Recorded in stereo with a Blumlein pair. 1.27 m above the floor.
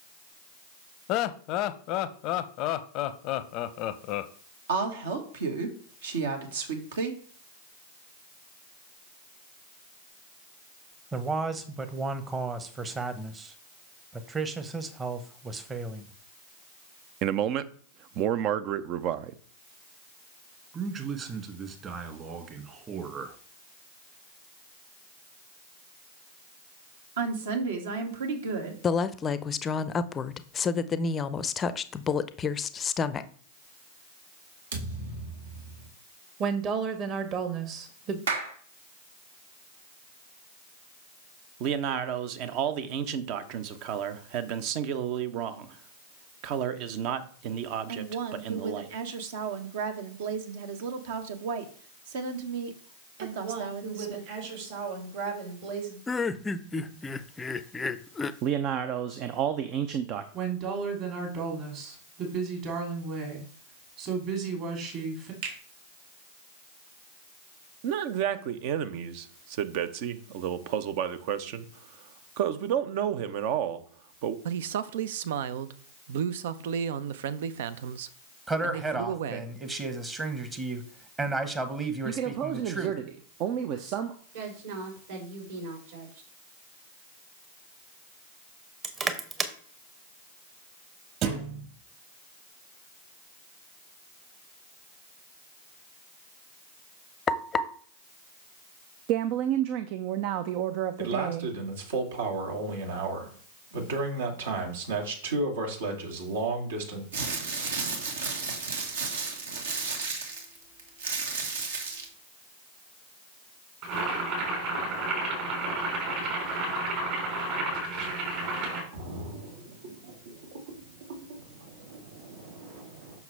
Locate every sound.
1.1 s laughter: 40° left, 0.7 m
4.7 s a woman speaking: 65° right, 1.8 m
11.1 s a man speaking: 15° right, 1.1 m
17.2 s a man speaking: 40° right, 0.6 m
20.7 s a man speaking: 25° right, 1.9 m
27.2 s a woman speaking: 60° right, 2 m
28.8 s a woman speaking: 20° left, 0.6 m
34.7 s a thud: 65° right, 1.9 m
36.4 s a woman speaking: 35° right, 1.4 m
38.3 s a clap: 65° right, 1.6 m
41.6 s a man speaking: 45° right, 0.9 m
47.9 s a woman speaking: 55° right, 1.4 m
53.2 s a woman speaking: 55° right, 5 m
56.1 s laughter: 15° left, 0.6 m
58.4 s a man speaking: 35° right, 0.6 m
60.3 s a woman speaking: 40° right, 3 m
65.4 s a finger snap: 55° right, 3 m
67.8 s a man speaking: 50° right, 0.9 m
74.5 s a man speaking: 55° right, 0.6 m
78.5 s a man speaking: 20° right, 1.2 m
82.0 s a man speaking: 40° right, 0.7 m
84.3 s a woman speaking: 55° right, 4 m
88.8 s crushing: 20° right, 1.1 m
91.2 s a thud: 35° right, 4 m
97.3 s frying: 20° left, 0.7 m
99.1 s a woman speaking: 45° right, 0.5 m
101.0 s a man speaking: 70° right, 2.5 m
107.1 s crumpling: 65° right, 1.8 m
113.8 s boiling: 45° right, 4 m
118.9 s a splash: 70° right, 2.5 m